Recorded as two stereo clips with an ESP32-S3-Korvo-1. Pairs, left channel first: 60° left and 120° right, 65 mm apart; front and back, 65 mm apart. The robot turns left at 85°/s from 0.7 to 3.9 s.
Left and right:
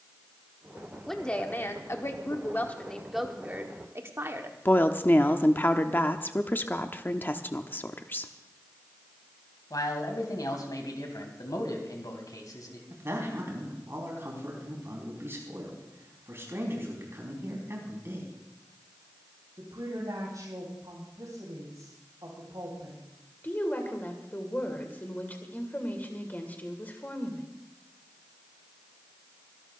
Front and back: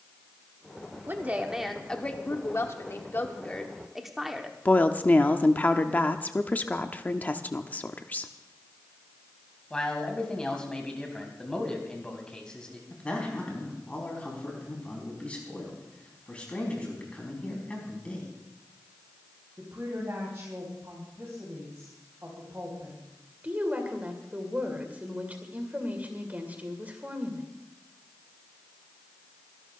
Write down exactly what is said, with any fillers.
One day, a man, a great brutal Welshman named Gothenburg, expired. Boiled snails and powdered bats were prescribed for intestinal disorders. While everything else may be different, the motive in both cases is... If that happened, all our comfort and fun would be spoiled, for strangers would be coming here every day. The preternatural pomplicities of the pulpit. Do you recollect the words in which the information against you was formulated?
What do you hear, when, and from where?
1.1 s a woman speaking: 145° left, 1.5 m; by 4.5 s 95° right, 1.5 m
4.7 s a woman speaking: 40° left, 0.8 m
9.7 s a man speaking: 75° left, 3 m
12.9 s a man speaking: 70° right, 5 m
19.6 s a woman speaking: 125° right, 4 m
23.4 s a woman speaking: 120° left, 2 m